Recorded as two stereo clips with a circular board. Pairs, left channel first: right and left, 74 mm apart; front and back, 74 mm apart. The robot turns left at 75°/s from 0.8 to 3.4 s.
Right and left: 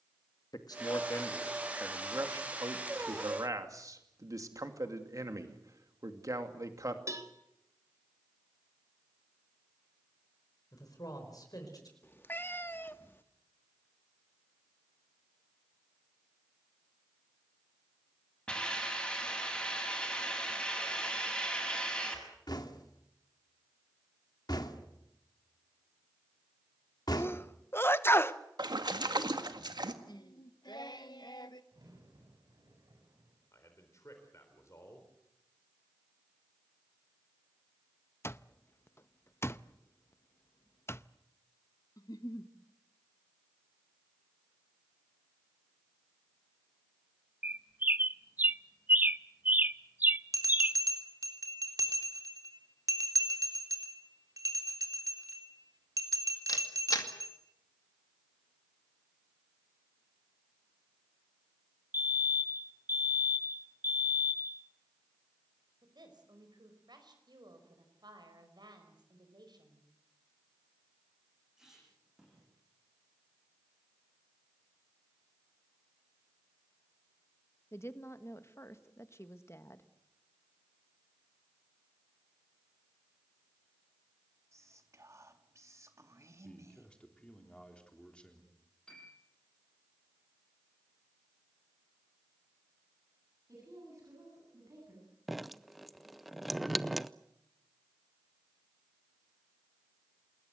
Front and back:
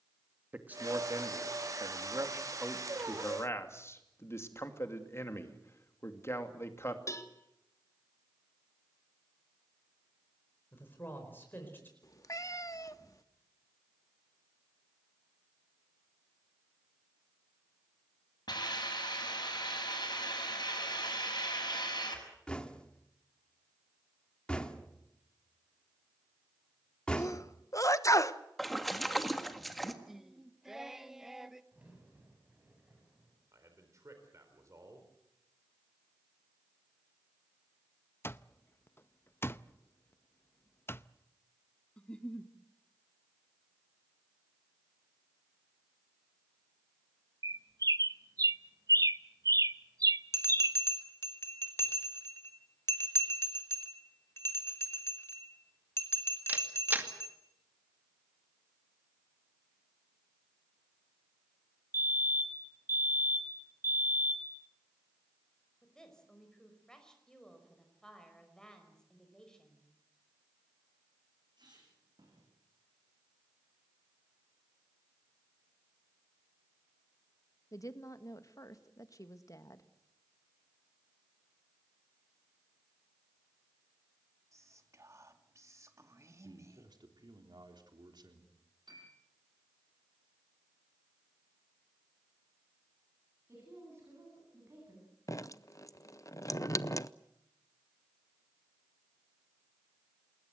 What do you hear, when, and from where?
0.5 s a man speaking: 110° right, 2.5 m; by 7.0 s 55° left, 2.5 m
7.1 s a cowbell: 45° left, 1.9 m
10.7 s a man speaking: 60° right, 4.5 m
12.0 s a cat meowing: 35° right, 1.1 m
18.5 s a hiss: 15° right, 6.5 m
22.5 s knocking: 75° right, 1.5 m
27.2 s a sneeze: 35° right, 1.1 m
28.6 s a splash: 90° left, 1.8 m
30.1 s singing: 95° right, 1.1 m
31.7 s a crack: 110° left, 9.5 m
33.5 s a man speaking: 135° right, 3.5 m
38.2 s an alarm clock: 50° right, 0.6 m
42.0 s a giggle: 75° right, 1.1 m
47.4 s a bird: 155° left, 0.7 m
50.3 s a bell: 55° left, 3.5 m
56.5 s a camera shutter: 115° right, 2 m
61.9 s a fire alarm: 30° left, 4 m
65.8 s a woman speaking: 80° left, 5 m
71.6 s a squeak: 175° left, 9 m
77.7 s a woman speaking: 40° right, 1.5 m
84.5 s whispering: 135° left, 2 m
86.4 s a man speaking: 165° right, 3.5 m
88.9 s a piano: 170° right, 9 m
93.5 s a woman speaking: 130° left, 9.5 m
95.3 s dripping: straight ahead, 0.6 m